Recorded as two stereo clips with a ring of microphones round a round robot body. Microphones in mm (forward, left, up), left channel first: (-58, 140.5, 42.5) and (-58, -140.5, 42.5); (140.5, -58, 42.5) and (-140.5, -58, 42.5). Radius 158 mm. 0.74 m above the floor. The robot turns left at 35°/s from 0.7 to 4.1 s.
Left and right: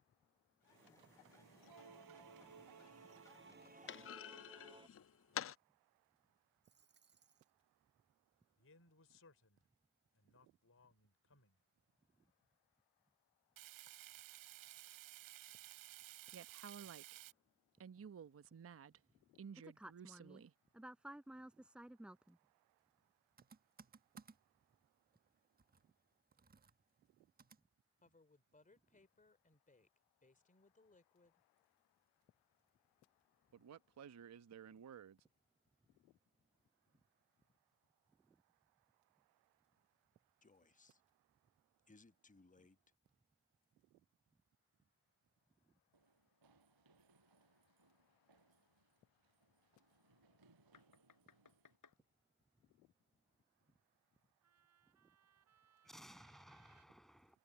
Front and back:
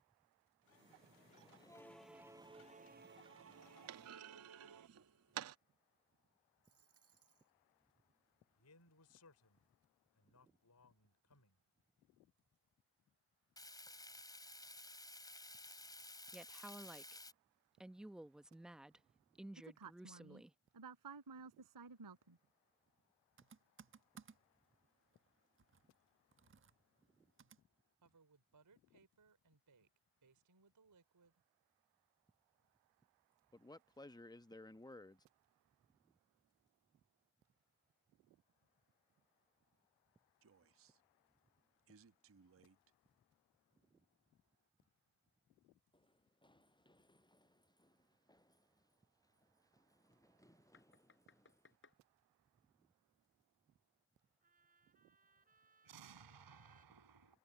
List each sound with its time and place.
1.3 s a bell: 65° right; by 4.9 s 165° right
3.9 s a clunk: 145° left; by 5.6 s 135° left
6.6 s a dropped coin: 145° right
8.6 s a man speaking: 40° left
13.6 s frying: 75° right
16.3 s a woman speaking: 95° right
19.6 s a woman speaking: 175° right
23.4 s typing on a keyboard: 145° right
28.0 s a woman speaking: 150° left
33.5 s a man speaking: 75° right
40.4 s a man speaking: 150° left
45.9 s running footsteps: 75° right; by 51.7 s 80° right
50.7 s knocking: 55° left
54.4 s a trumpet: 120° right
55.9 s an explosion: straight behind